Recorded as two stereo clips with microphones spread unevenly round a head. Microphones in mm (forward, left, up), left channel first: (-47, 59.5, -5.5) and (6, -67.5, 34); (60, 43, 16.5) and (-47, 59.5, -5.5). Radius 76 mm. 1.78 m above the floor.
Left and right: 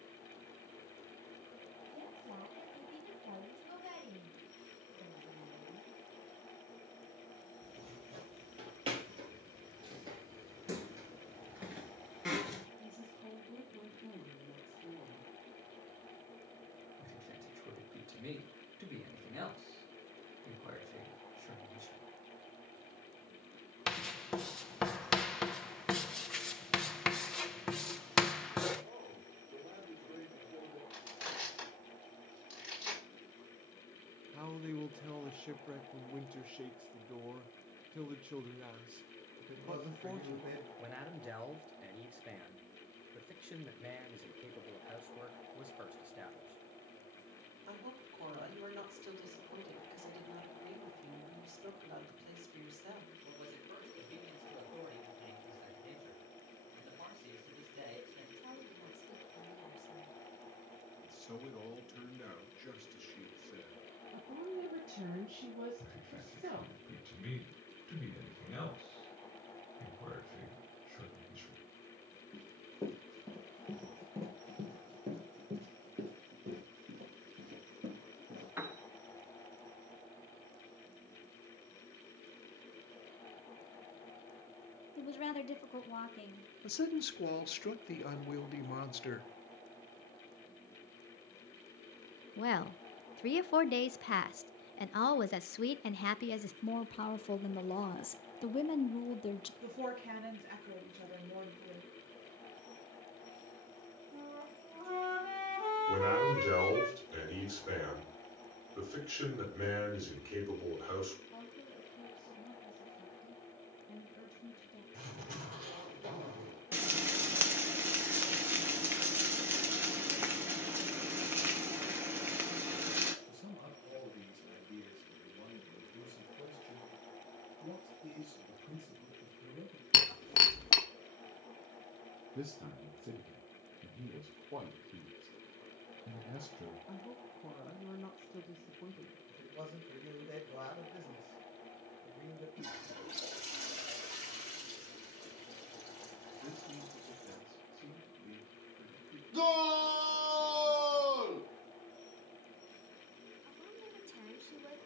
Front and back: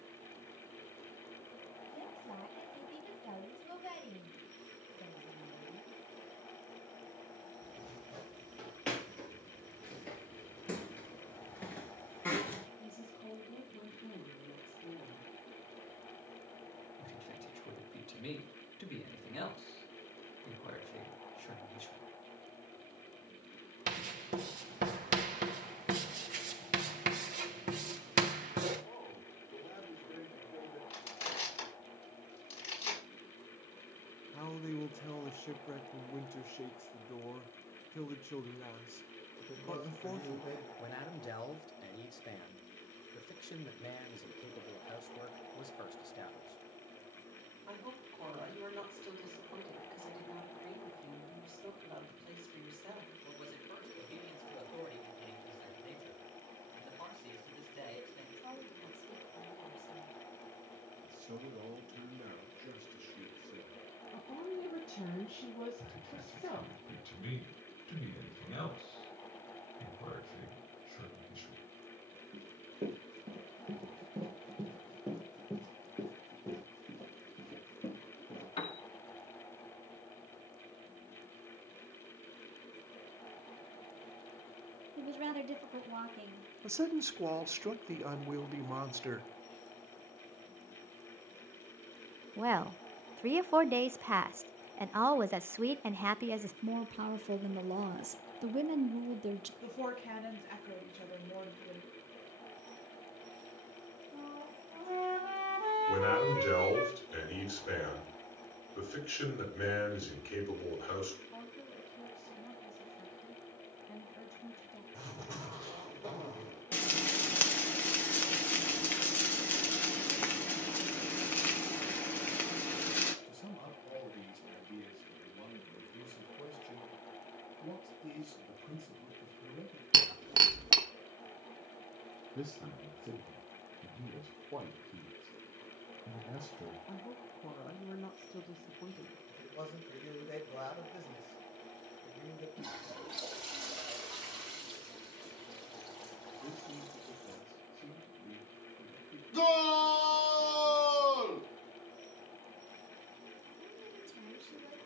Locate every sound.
1.9 s a woman speaking: 20° right, 8.5 m
7.6 s footsteps: 85° right, 3.5 m; by 12.7 s 5° right, 1.9 m
12.8 s a woman speaking: 20° left, 3.5 m
17.0 s a man speaking: 5° left, 3.5 m
23.9 s writing: 160° right, 0.9 m
28.8 s a man speaking: 20° right, 8.5 m
30.9 s crushing: 15° left, 6 m
34.3 s a man speaking: 20° right, 0.6 m
39.4 s a man speaking: 70° right, 1.6 m
40.8 s a man speaking: 5° right, 0.8 m
47.7 s a woman speaking: 105° right, 6 m
53.2 s a man speaking: 25° right, 8.5 m
58.4 s a woman speaking: 60° right, 5 m
61.0 s a man speaking: 150° right, 2.5 m
64.1 s a woman speaking: 55° right, 1.5 m
65.8 s a man speaking: 25° left, 4.5 m
72.3 s running footsteps: 155° right, 3.5 m; by 78.5 s 55° right, 5.5 m
78.6 s a piano: straight ahead, 0.9 m
85.0 s a woman speaking: 160° left, 1.2 m
86.6 s a man speaking: 105° left, 0.9 m
92.4 s a woman speaking: 100° left, 0.5 m
96.6 s a woman speaking: 165° left, 0.7 m
99.6 s a woman speaking: 35° right, 3 m
104.1 s a flute: 120° right, 4.5 m
105.9 s a man speaking: straight ahead, 6.5 m
111.3 s a woman speaking: 50° left, 2 m
114.9 s a zipper: 85° right, 6.5 m
116.7 s frying: 45° right, 0.9 m
123.2 s a man speaking: 20° right, 7.5 m
129.9 s breaking glass: 170° left, 1.2 m
132.3 s a man speaking: 115° right, 1.4 m
136.9 s a woman speaking: 35° left, 0.8 m
139.3 s a man speaking: 30° right, 6.5 m
142.6 s a toilet flushing: 100° right, 7 m
146.4 s a man speaking: 75° right, 2.5 m
149.3 s a shout: 10° right, 4.5 m
153.4 s a woman speaking: 140° right, 1.5 m